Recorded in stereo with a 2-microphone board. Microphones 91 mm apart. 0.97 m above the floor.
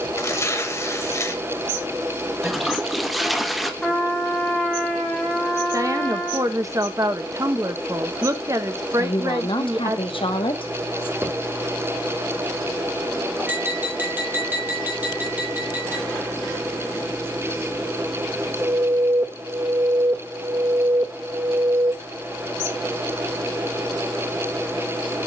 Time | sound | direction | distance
0.2 | tearing paper | 30° left (ahead or behind) | 1.1 m
2.4 | a toilet flushing | centre (ahead or behind) | 1.1 m
3.8 | a trumpet | 5° left (ahead or behind) | 2 m
5.7 | a woman speaking | 35° right (ahead or behind) | 0.9 m
9.0 | a woman speaking | 70° left (ahead or behind) | 1.4 m
11.2 | a crack | 25° right (ahead or behind) | 1.9 m
13.5 | tapping | 20° right (ahead or behind) | 3.5 m
18.6 | an alarm | 45° right (ahead or behind) | 1.7 m